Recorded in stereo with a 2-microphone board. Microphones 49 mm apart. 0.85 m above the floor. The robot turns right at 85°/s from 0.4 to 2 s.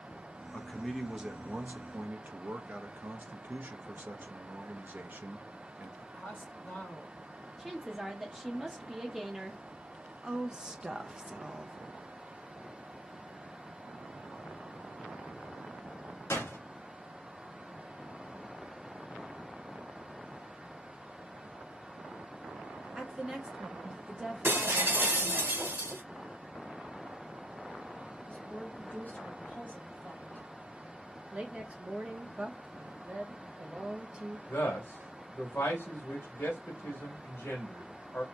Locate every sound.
0.5 s a man speaking: 145° left, 0.7 m; by 6.0 s 90° right, 0.7 m
6.1 s a man speaking: 35° left (ahead or behind), 2.5 m
7.6 s a woman speaking: 5° right (ahead or behind), 0.5 m
10.2 s a woman speaking: 15° right (ahead or behind), 0.5 m
16.3 s a door slam: 65° left (ahead or behind), 1.0 m
23.0 s a woman speaking: 20° right (ahead or behind), 1.1 m
24.4 s breaking glass: 60° right (ahead or behind), 1.2 m
28.3 s a woman speaking: 30° left (ahead or behind), 2.5 m
31.3 s a woman speaking: 25° right (ahead or behind), 0.6 m
34.5 s a man speaking: 45° left (ahead or behind), 1.5 m